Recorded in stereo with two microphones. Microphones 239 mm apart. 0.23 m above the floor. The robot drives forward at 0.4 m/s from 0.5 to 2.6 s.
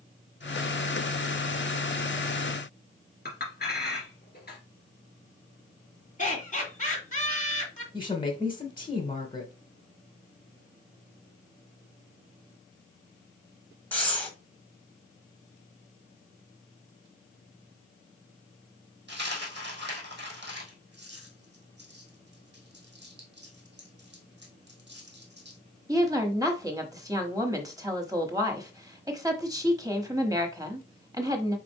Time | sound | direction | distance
3.2 | a clink | 45° left (ahead or behind) | 2.0 m
6.2 | laughter | 30° left (ahead or behind) | 2.5 m
7.9 | a woman speaking | 20° left (ahead or behind) | 1.0 m
13.9 | breathing | 5° left (ahead or behind) | 1.3 m
19.1 | a dropped coin | 45° right (ahead or behind) | 2 m
25.9 | a woman speaking | 15° right (ahead or behind) | 1.0 m